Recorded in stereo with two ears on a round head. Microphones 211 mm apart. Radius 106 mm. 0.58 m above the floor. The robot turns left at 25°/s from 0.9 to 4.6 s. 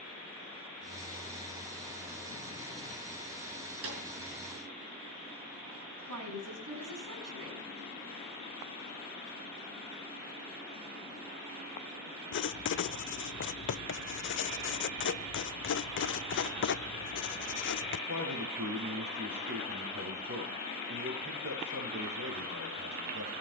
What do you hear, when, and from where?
3.8 s a snare drum: 65° right (ahead or behind), 5 m; by 4.0 s 70° right (ahead or behind), 5 m
6.1 s a woman speaking: 80° right, 6 m
12.3 s writing: 55° left (ahead or behind), 0.7 m
18.1 s a man speaking: 60° right (ahead or behind), 8.5 m